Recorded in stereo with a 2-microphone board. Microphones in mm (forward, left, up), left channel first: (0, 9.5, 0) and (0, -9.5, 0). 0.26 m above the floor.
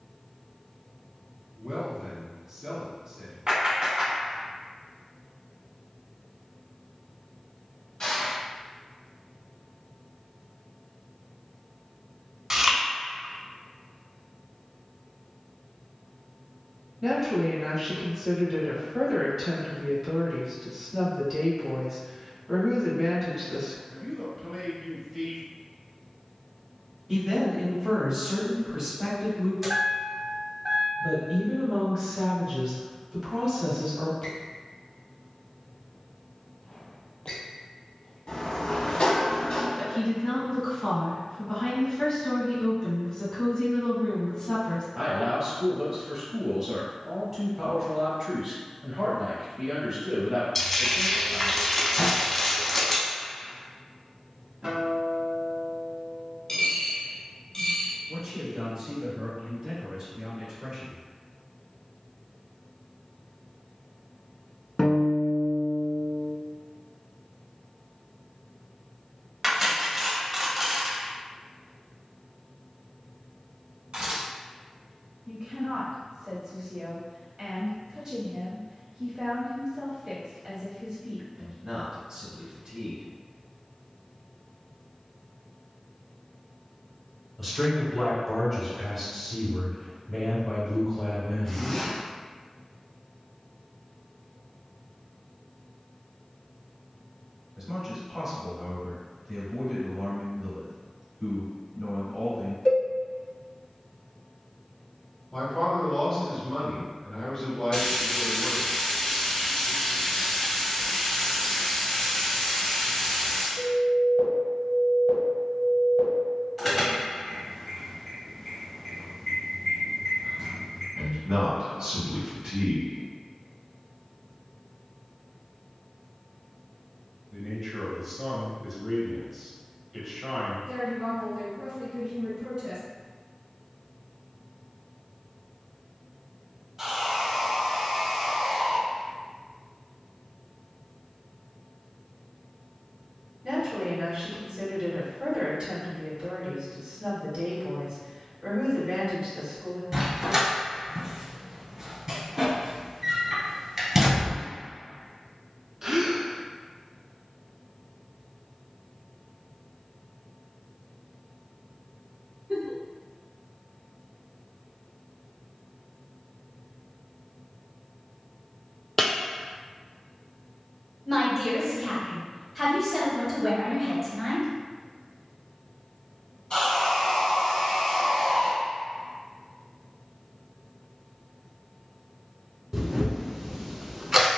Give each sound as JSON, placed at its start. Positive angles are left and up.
{"t": 1.6, "sound": "a man speaking", "side_deg": -30, "distance_m": 1.8}
{"t": 3.5, "sound": "a clap", "side_deg": -60, "distance_m": 1.9}
{"t": 8.0, "sound": "crushing", "side_deg": 40, "distance_m": 1.2}
{"t": 12.5, "sound": "chewing", "side_deg": -30, "distance_m": 0.5}
{"t": 17.0, "sound": "a woman speaking", "side_deg": -5, "distance_m": 1.1}
{"t": 23.9, "sound": "a man speaking", "side_deg": -20, "distance_m": 0.9}
{"t": 27.1, "sound": "a man speaking", "side_deg": -25, "distance_m": 1.5}
{"t": 29.6, "sound": "a chime", "side_deg": -10, "distance_m": 1.0}
{"t": 31.0, "sound": "a woman speaking", "side_deg": -30, "distance_m": 1.2}
{"t": 34.2, "sound": "a squeak", "side_deg": 55, "distance_m": 0.8}
{"t": 38.3, "sound": "a sliding door", "side_deg": 60, "distance_m": 0.8}
{"t": 39.8, "sound": "a woman speaking", "side_deg": 45, "distance_m": 1.7}
{"t": 45.0, "sound": "a man speaking", "side_deg": -30, "distance_m": 1.3}
{"t": 50.5, "sound": "frying", "side_deg": 5, "distance_m": 0.7}
{"t": 52.0, "sound": "knocking", "side_deg": 45, "distance_m": 1.4}
{"t": 54.6, "sound": "a guitar", "side_deg": -45, "distance_m": 1.4}
{"t": 56.5, "sound": "a dropped coin", "side_deg": 25, "distance_m": 1.5}
{"t": 58.1, "sound": "a man speaking", "side_deg": -35, "distance_m": 1.9}
{"t": 64.8, "sound": "a guitar", "side_deg": 20, "distance_m": 0.5}
{"t": 69.4, "sound": "cutlery clinking", "side_deg": -20, "distance_m": 0.6}
{"t": 73.9, "sound": "a camera shutter", "side_deg": -60, "distance_m": 1.8}
{"t": 75.3, "sound": "a woman speaking", "side_deg": -35, "distance_m": 1.4}
{"t": 81.4, "sound": "a man speaking", "side_deg": -45, "distance_m": 1.8}
{"t": 87.4, "sound": "a man speaking", "side_deg": -5, "distance_m": 1.3}
{"t": 91.4, "sound": "a zipper", "side_deg": 10, "distance_m": 1.0}
{"t": 97.6, "sound": "a man speaking", "side_deg": -20, "distance_m": 1.1}
{"t": 102.7, "sound": "a cowbell", "side_deg": 50, "distance_m": 1.0}
{"t": 105.3, "sound": "a man speaking", "side_deg": 30, "distance_m": 1.3}
{"t": 107.7, "sound": "frying", "side_deg": 45, "distance_m": 1.4}
{"t": 113.6, "sound": "an alarm", "side_deg": 30, "distance_m": 1.1}
{"t": 116.6, "sound": "an alarm", "side_deg": 5, "distance_m": 1.3}
{"t": 121.0, "sound": "a man speaking", "side_deg": -50, "distance_m": 1.7}
{"t": 127.3, "sound": "a man speaking", "side_deg": 0, "distance_m": 0.9}
{"t": 130.7, "sound": "a woman speaking", "side_deg": -45, "distance_m": 2.0}
{"t": 136.8, "sound": "sawing", "side_deg": -25, "distance_m": 1.2}
{"t": 143.4, "sound": "a woman speaking", "side_deg": -55, "distance_m": 1.9}
{"t": 149.9, "sound": "a dog barking", "side_deg": -20, "distance_m": 1.1}
{"t": 155.8, "sound": "a gasp", "side_deg": -30, "distance_m": 0.6}
{"t": 162.5, "sound": "a giggle", "side_deg": -70, "distance_m": 1.3}
{"t": 169.0, "sound": "breaking glass", "side_deg": 15, "distance_m": 0.6}
{"t": 171.1, "sound": "a woman speaking", "side_deg": -10, "distance_m": 1.2}
{"t": 176.5, "sound": "sawing", "side_deg": 50, "distance_m": 1.7}
{"t": 182.7, "sound": "a camera shutter", "side_deg": -30, "distance_m": 0.8}